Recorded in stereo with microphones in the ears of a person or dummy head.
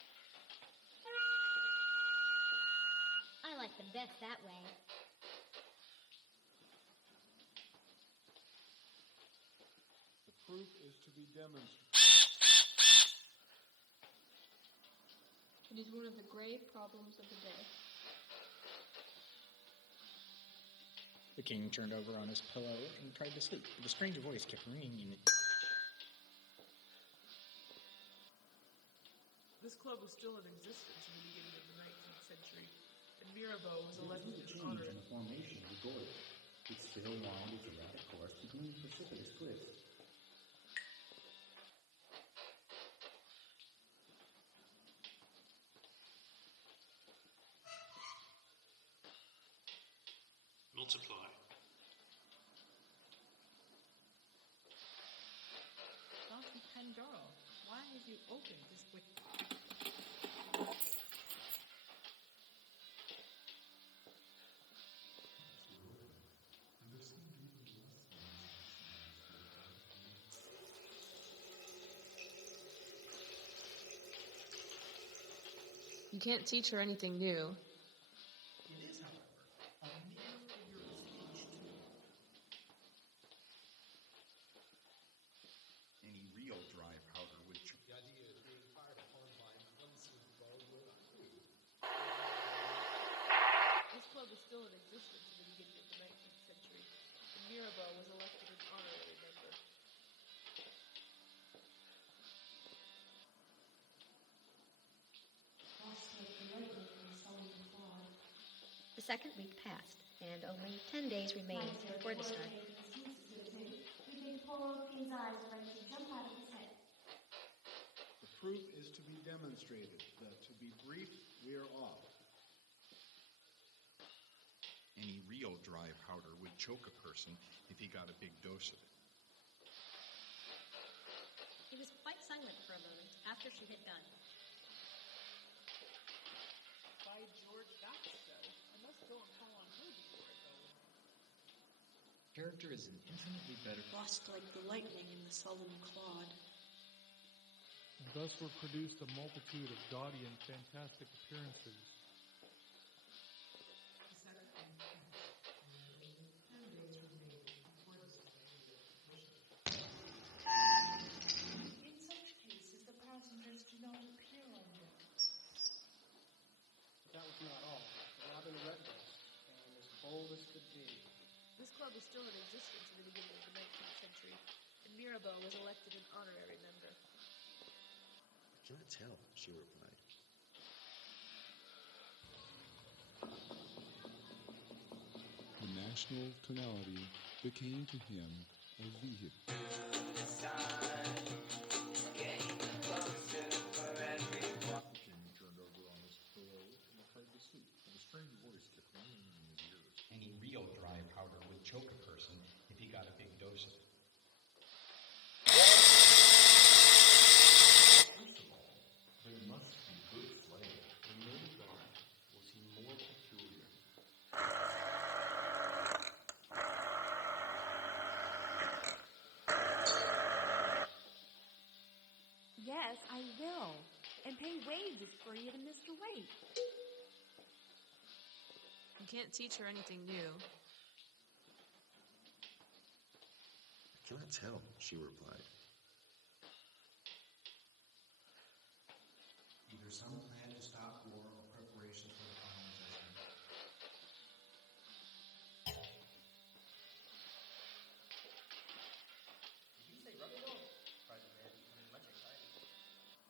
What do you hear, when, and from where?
1.1 s a flute: 10° right (ahead or behind), 0.6 m
3.4 s a woman speaking: centre (ahead or behind), 1.2 m
10.3 s a man speaking: 30° right (ahead or behind), 1.2 m
11.9 s a drill: 10° left (ahead or behind), 0.5 m
15.7 s a woman speaking: 25° right (ahead or behind), 1.8 m
21.4 s a man speaking: 35° left (ahead or behind), 1.1 m
25.3 s a bell: 15° left (ahead or behind), 0.6 m
29.6 s a woman speaking: 65° left (ahead or behind), 1.8 m
33.9 s a man speaking: 55° right (ahead or behind), 1.9 m
40.8 s tapping: 45° left (ahead or behind), 1.1 m
47.6 s a squeak: 80° left, 3.5 m
50.7 s a man speaking: 45° right (ahead or behind), 3 m
56.3 s a woman speaking: 55° right (ahead or behind), 1.5 m
59.2 s keys jangling: 30° right (ahead or behind), 0.6 m
65.4 s a man speaking: 75° right (ahead or behind), 8.5 m
70.3 s a running tap: 40° right (ahead or behind), 7.5 m
76.1 s a woman speaking: 20° right (ahead or behind), 0.8 m
78.7 s a man speaking: 80° right, 5.5 m
80.7 s tape being pulled: 5° right (ahead or behind), 9 m
86.0 s a man speaking: 55° right (ahead or behind), 2 m
87.9 s a man speaking: 60° left (ahead or behind), 3.5 m
91.8 s an explosion: 25° right (ahead or behind), 1.1 m
93.9 s a woman speaking: 35° left (ahead or behind), 1.4 m
105.8 s a woman speaking: 30° right (ahead or behind), 7 m
109.0 s a woman speaking: 5° right (ahead or behind), 1.6 m
111.5 s a woman speaking: 15° left (ahead or behind), 9.5 m
118.2 s a man speaking: 50° left (ahead or behind), 2 m
125.0 s a man speaking: 75° right (ahead or behind), 1.0 m
131.7 s a woman speaking: 75° left (ahead or behind), 2 m
137.1 s a woman speaking: 50° left (ahead or behind), 1.5 m
142.3 s a man speaking: 50° right (ahead or behind), 1.9 m
143.9 s a woman speaking: 70° right (ahead or behind), 2 m
148.0 s a man speaking: 15° left (ahead or behind), 0.7 m
154.1 s a woman speaking: 85° right, 7.5 m
159.7 s an alarm: 5° right (ahead or behind), 5.5 m
161.8 s a woman speaking: 10° right (ahead or behind), 5.5 m
165.2 s dishes clattering: 35° right (ahead or behind), 1.3 m
167.1 s a man speaking: 30° left (ahead or behind), 2 m
171.6 s a woman speaking: 60° left (ahead or behind), 1.2 m
178.5 s a man speaking: 45° left (ahead or behind), 1.4 m
182.2 s knocking: 25° left (ahead or behind), 2.5 m
185.6 s a man speaking: 35° left (ahead or behind), 0.5 m
189.5 s a guitar: centre (ahead or behind), 0.9 m
194.9 s a man speaking: 20° right (ahead or behind), 1.8 m
200.1 s a man speaking: 45° right (ahead or behind), 3 m
205.5 s a drill: 60° left (ahead or behind), 0.7 m
208.1 s a man speaking: 20° left (ahead or behind), 7 m
211.0 s a man speaking: centre (ahead or behind), 4 m
214.3 s a blender: 5° right (ahead or behind), 0.6 m
219.9 s a cowbell: 50° right (ahead or behind), 9 m
222.6 s a woman speaking: 15° left (ahead or behind), 1.0 m
226.6 s a cowbell: 65° left (ahead or behind), 2.5 m
229.0 s a woman speaking: 65° right (ahead or behind), 0.7 m
233.9 s a man speaking: 70° right (ahead or behind), 1.3 m
239.7 s a man speaking: 45° right (ahead or behind), 8 m
245.7 s a clunk: 45° left (ahead or behind), 3 m
249.8 s a man speaking: 10° right (ahead or behind), 5.5 m